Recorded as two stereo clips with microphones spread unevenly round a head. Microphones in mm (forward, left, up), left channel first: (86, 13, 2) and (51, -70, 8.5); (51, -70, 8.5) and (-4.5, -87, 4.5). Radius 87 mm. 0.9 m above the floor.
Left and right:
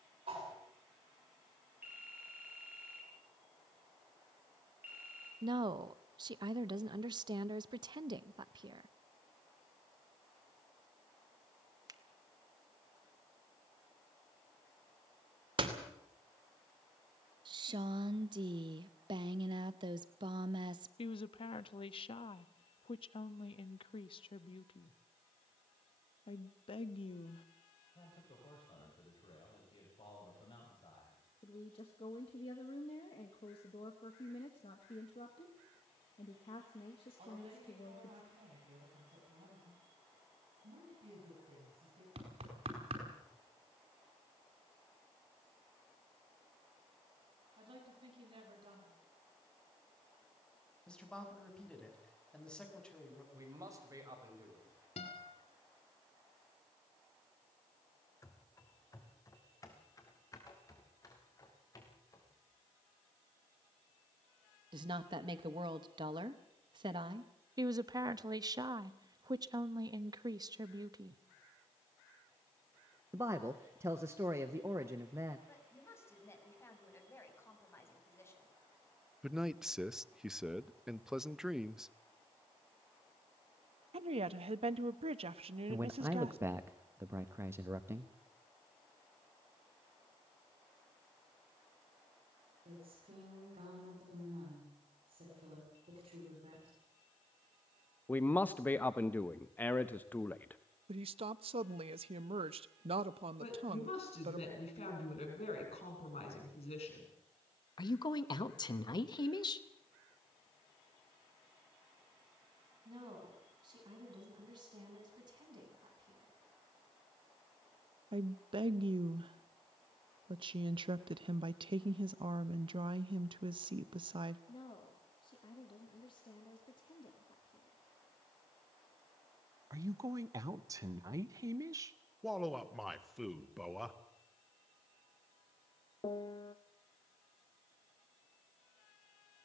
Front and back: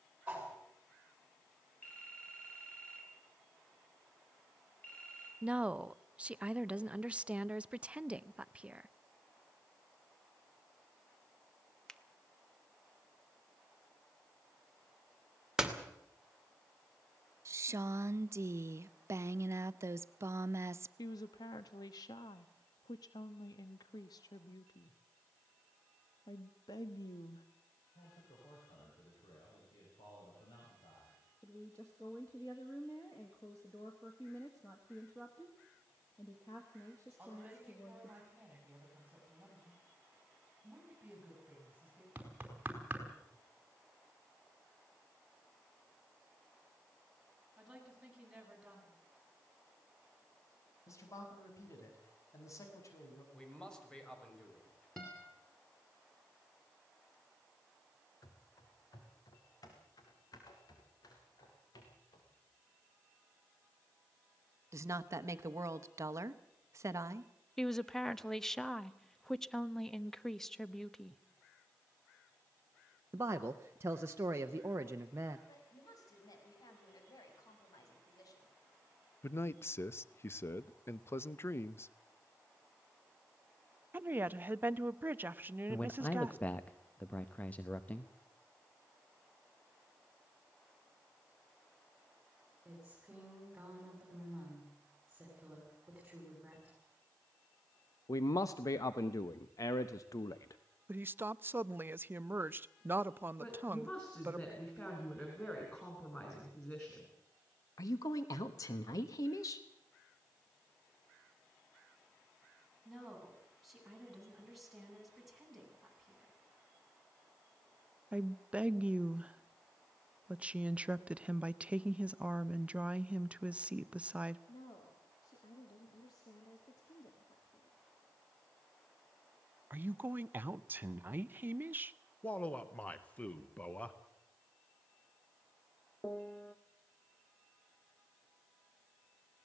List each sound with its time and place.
0.3 s a whoosh: 95° right, 8.5 m
1.8 s a phone ringing: 45° right, 7.5 m
5.4 s a woman speaking: 110° right, 0.5 m
11.9 s a finger snap: 65° right, 1.4 m
15.6 s a door slam: 85° right, 2.5 m
17.4 s a woman speaking: 150° right, 0.6 m
21.0 s a woman speaking: 55° left, 1.0 m
26.3 s a woman speaking: 60° left, 1.1 m
27.9 s a man speaking: 40° left, 6 m
31.4 s a woman speaking: 90° left, 1.8 m
37.2 s a woman speaking: 105° right, 7.5 m
42.1 s knocking: 100° right, 4.5 m
47.6 s a woman speaking: 85° right, 10 m
50.9 s a man speaking: 15° right, 5.5 m
53.3 s a man speaking: 60° right, 6 m
55.0 s a guitar: 100° left, 2.5 m
58.2 s running footsteps: 10° left, 3 m; by 62.3 s 15° left, 6 m
64.7 s a woman speaking: 155° right, 1.0 m
67.6 s a woman speaking: 70° right, 1.2 m
73.1 s a woman speaking: 175° right, 0.7 m
75.5 s a woman speaking: 5° left, 5.5 m
79.2 s a man speaking: 25° right, 0.7 m
83.9 s a woman speaking: 110° right, 0.8 m
85.7 s a man speaking: 50° right, 0.9 m
92.7 s a woman speaking: 95° right, 7.5 m
98.1 s a man speaking: straight ahead, 0.7 m
100.9 s a woman speaking: 115° right, 0.7 m
103.4 s a woman speaking: 95° left, 5 m
107.8 s a woman speaking: 45° left, 1.3 m
112.8 s a woman speaking: 75° right, 9.5 m
118.1 s a woman speaking: 100° right, 0.6 m
124.5 s a woman speaking: 45° left, 2.5 m
129.7 s a woman speaking: 155° right, 0.5 m
132.2 s a man speaking: 15° right, 0.9 m
136.0 s a piano: 80° left, 0.6 m